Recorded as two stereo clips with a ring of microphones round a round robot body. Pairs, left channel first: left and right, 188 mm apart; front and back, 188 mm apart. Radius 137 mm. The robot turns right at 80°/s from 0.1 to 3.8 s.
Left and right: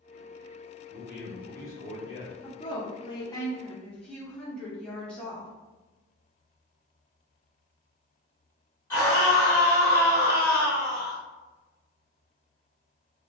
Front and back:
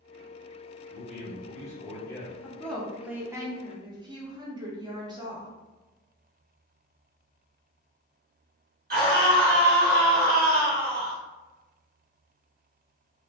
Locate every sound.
0.9 s a man speaking: 35° right, 1.1 m; by 2.3 s 80° left, 1.1 m
2.4 s a woman speaking: 60° left, 0.7 m; by 5.5 s 170° left, 0.7 m
8.9 s a scream: 170° left, 1.7 m